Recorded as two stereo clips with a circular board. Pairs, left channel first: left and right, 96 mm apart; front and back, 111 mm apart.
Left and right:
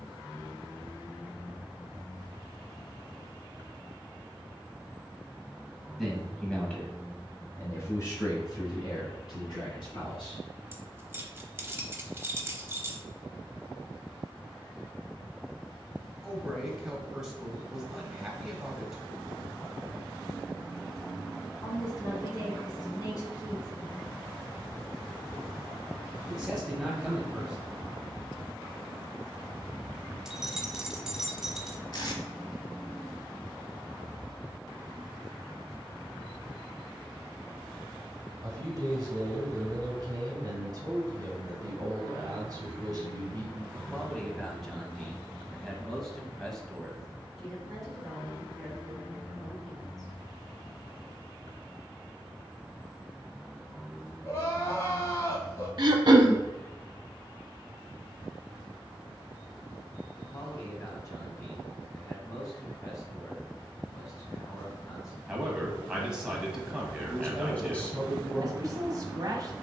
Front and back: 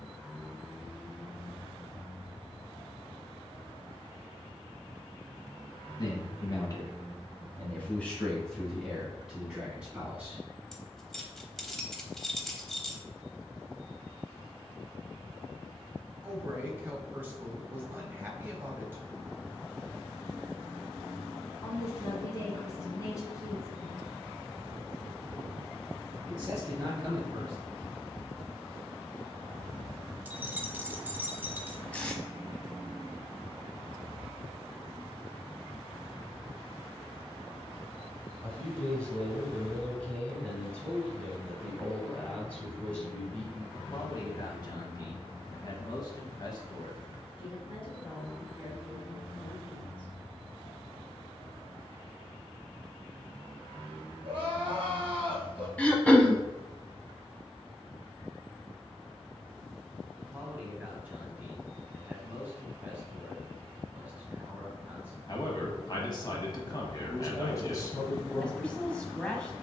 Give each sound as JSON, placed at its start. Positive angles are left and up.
{"t": 6.0, "sound": "a man speaking", "azimuth_deg": 0, "distance_m": 1.6}
{"t": 10.7, "sound": "keys jangling", "azimuth_deg": -80, "distance_m": 0.7}
{"t": 16.2, "sound": "a man speaking", "azimuth_deg": -170, "distance_m": 1.0}
{"t": 21.6, "sound": "a woman speaking", "azimuth_deg": 50, "distance_m": 1.8}
{"t": 26.3, "sound": "a man speaking", "azimuth_deg": 170, "distance_m": 1.3}
{"t": 30.2, "sound": "keys jangling", "azimuth_deg": -160, "distance_m": 0.6}
{"t": 31.9, "sound": "tape being pulled", "azimuth_deg": 75, "distance_m": 0.7}
{"t": 38.4, "sound": "a man speaking", "azimuth_deg": -75, "distance_m": 1.8}
{"t": 43.7, "sound": "a man speaking", "azimuth_deg": 5, "distance_m": 1.2}
{"t": 47.4, "sound": "a woman speaking", "azimuth_deg": 5, "distance_m": 1.9}
{"t": 54.2, "sound": "crying", "azimuth_deg": 140, "distance_m": 1.8}
{"t": 55.8, "sound": "throat clearing", "azimuth_deg": -75, "distance_m": 0.6}
{"t": 60.1, "sound": "a man speaking", "azimuth_deg": 115, "distance_m": 1.8}
{"t": 65.3, "sound": "a man speaking", "azimuth_deg": -10, "distance_m": 1.3}
{"t": 67.1, "sound": "a man speaking", "azimuth_deg": 25, "distance_m": 1.3}
{"t": 68.4, "sound": "a woman speaking", "azimuth_deg": -75, "distance_m": 1.2}